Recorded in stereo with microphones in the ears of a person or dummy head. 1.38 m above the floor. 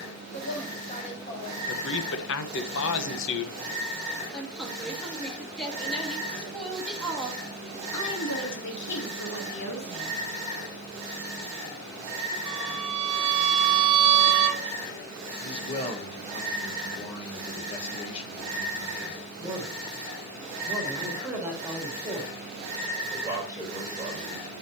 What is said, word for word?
A brief but active pause ensued. I'm hungry, hungry to death, and now you've spoiled it all. I'm going to be king for what he owes me. He's well. Morgan, Morgan, you've heard about all before. The box said, what about it?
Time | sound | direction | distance
0.3 | a woman speaking | 35° left (ahead or behind) | 6.5 m
1.7 | a man speaking | 70° left (ahead or behind) | 1.2 m
4.3 | a woman speaking | 5° left (ahead or behind) | 2.5 m
7.9 | a woman speaking | 70° left (ahead or behind) | 3 m
12.4 | a violin | 30° right (ahead or behind) | 1.4 m
15.4 | a man speaking | 35° left (ahead or behind) | 1.5 m
19.4 | a man speaking | 10° right (ahead or behind) | 3 m
23.0 | a man speaking | 30° left (ahead or behind) | 7 m